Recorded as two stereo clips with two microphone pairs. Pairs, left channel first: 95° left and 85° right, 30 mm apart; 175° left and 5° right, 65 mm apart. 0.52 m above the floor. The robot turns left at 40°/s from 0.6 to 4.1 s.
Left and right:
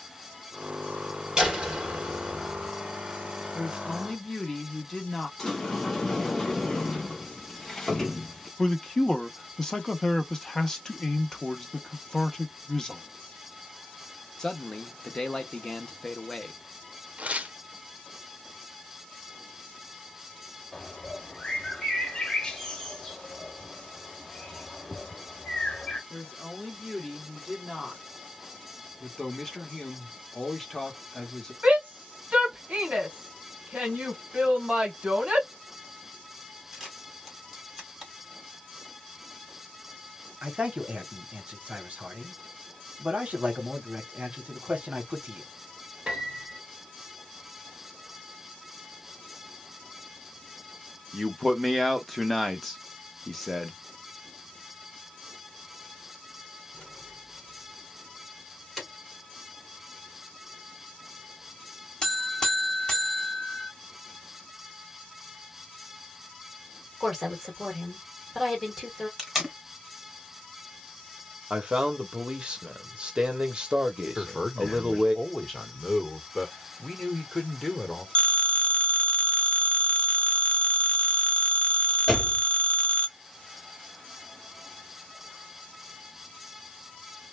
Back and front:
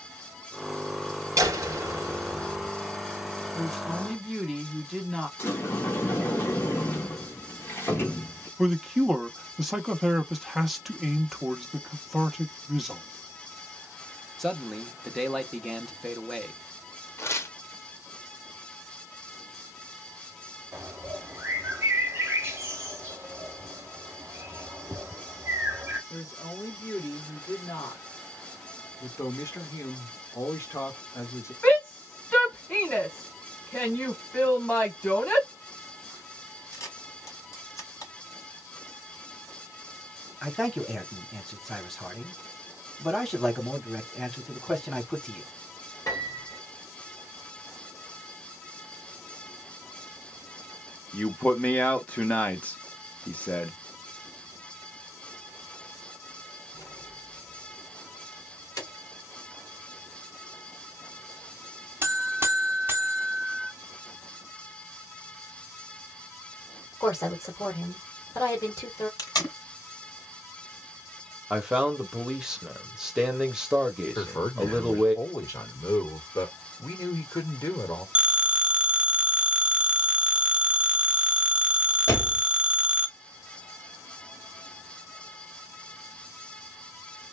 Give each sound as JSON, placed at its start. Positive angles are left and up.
{"t": 1.4, "sound": "a door slam", "azimuth_deg": -30, "distance_m": 1.5}
{"t": 3.5, "sound": "a woman speaking", "azimuth_deg": 95, "distance_m": 0.9}
{"t": 5.4, "sound": "a sliding door", "azimuth_deg": 160, "distance_m": 1.0}
{"t": 8.6, "sound": "a man speaking", "azimuth_deg": 70, "distance_m": 0.7}
{"t": 14.4, "sound": "a man speaking", "azimuth_deg": 85, "distance_m": 0.7}
{"t": 17.2, "sound": "tearing paper", "azimuth_deg": -130, "distance_m": 0.6}
{"t": 20.7, "sound": "a bird", "azimuth_deg": 35, "distance_m": 0.9}
{"t": 26.1, "sound": "a woman speaking", "azimuth_deg": -170, "distance_m": 1.5}
{"t": 29.0, "sound": "a man speaking", "azimuth_deg": 165, "distance_m": 1.0}
{"t": 31.6, "sound": "a shout", "azimuth_deg": -120, "distance_m": 1.6}
{"t": 36.7, "sound": "a camera shutter", "azimuth_deg": -165, "distance_m": 1.5}
{"t": 40.4, "sound": "a man speaking", "azimuth_deg": -95, "distance_m": 1.2}
{"t": 46.1, "sound": "a piano", "azimuth_deg": -155, "distance_m": 2.0}
{"t": 51.1, "sound": "a man speaking", "azimuth_deg": 165, "distance_m": 0.7}
{"t": 56.7, "sound": "keys jangling", "azimuth_deg": 175, "distance_m": 1.3}
{"t": 62.0, "sound": "a buzzer", "azimuth_deg": 30, "distance_m": 1.1}
{"t": 67.0, "sound": "a woman speaking", "azimuth_deg": 180, "distance_m": 1.7}
{"t": 69.2, "sound": "tape being pulled", "azimuth_deg": -165, "distance_m": 1.5}
{"t": 71.5, "sound": "a man speaking", "azimuth_deg": -70, "distance_m": 0.9}
{"t": 74.2, "sound": "a man speaking", "azimuth_deg": 170, "distance_m": 1.3}
{"t": 78.2, "sound": "a phone ringing", "azimuth_deg": 60, "distance_m": 0.7}
{"t": 82.1, "sound": "a door slam", "azimuth_deg": 175, "distance_m": 1.2}